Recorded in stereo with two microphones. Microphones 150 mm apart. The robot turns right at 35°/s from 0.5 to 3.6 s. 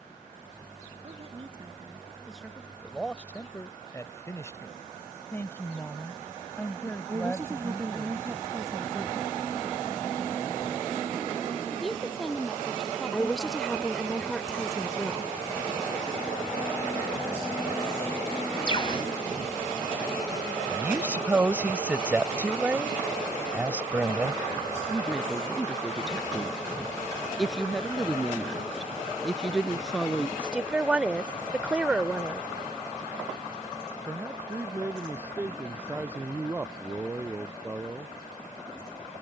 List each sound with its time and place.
1.0 s a woman speaking: 45° right; by 2.7 s 10° left
2.8 s a man speaking: centre (ahead or behind); by 4.8 s 20° left (ahead or behind)
5.3 s a woman speaking: 15° left (ahead or behind)
7.1 s a woman speaking: 20° right (ahead or behind)
11.7 s a woman speaking: centre (ahead or behind)
13.1 s a woman speaking: 5° left (ahead or behind)
18.6 s a bird: 35° left (ahead or behind)
20.7 s a woman speaking: 10° right (ahead or behind)
24.9 s a woman speaking: centre (ahead or behind)
30.4 s a woman speaking: 5° right (ahead or behind)
34.1 s a man speaking: 15° right (ahead or behind)